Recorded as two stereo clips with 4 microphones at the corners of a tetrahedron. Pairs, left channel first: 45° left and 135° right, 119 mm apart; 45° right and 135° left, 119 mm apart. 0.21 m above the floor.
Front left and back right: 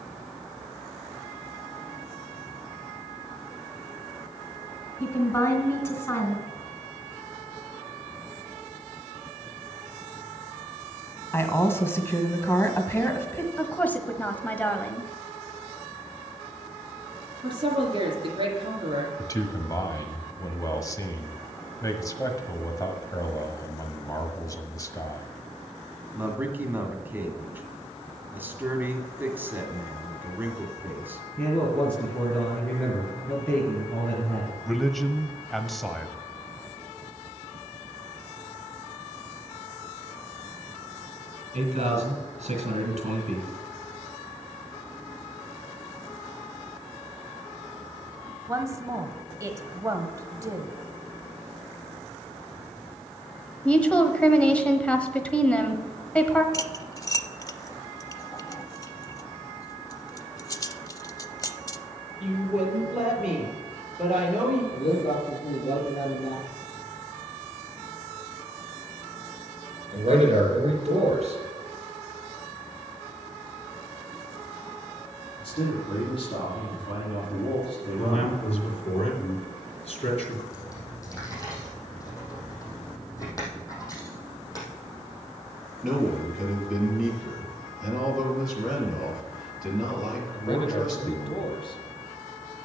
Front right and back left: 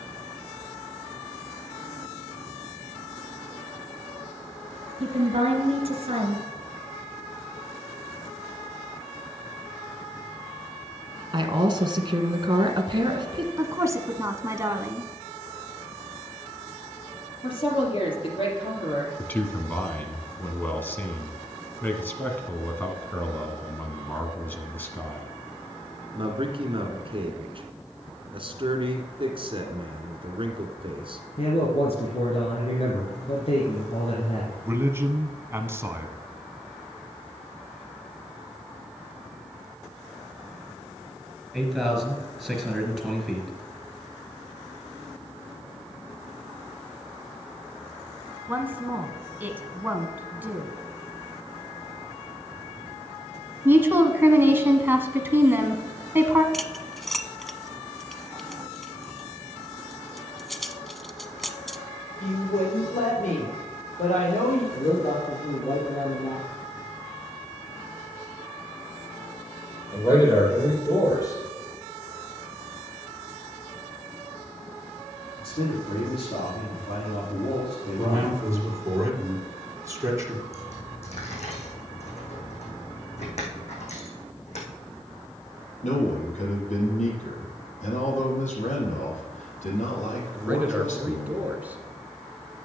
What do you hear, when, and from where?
5.0 s a woman speaking: 110° left, 2.5 m
11.3 s a woman speaking: 110° left, 1.4 m
13.6 s a woman speaking: 105° left, 1.1 m
17.4 s a woman speaking: 85° right, 3.5 m
19.2 s a man speaking: 15° left, 1.4 m
26.1 s a man speaking: 155° left, 1.7 m
31.4 s a man speaking: 30° right, 2.5 m
34.6 s a man speaking: 130° left, 1.0 m
41.5 s a man speaking: 135° right, 3.5 m
48.5 s a woman speaking: 170° right, 1.2 m
53.6 s a woman speaking: 105° left, 1.2 m
56.5 s cutlery clinking: 40° left, 0.6 m
62.2 s a woman speaking: 50° right, 5.5 m
64.7 s a man speaking: 5° left, 4.5 m
69.9 s a man speaking: 105° right, 3.5 m
75.4 s a man speaking: straight ahead, 6 m
78.0 s a man speaking: 70° left, 3 m
80.5 s a dropped coin: 20° right, 4 m
85.8 s a man speaking: 50° right, 5 m
90.3 s a man speaking: 65° left, 1.6 m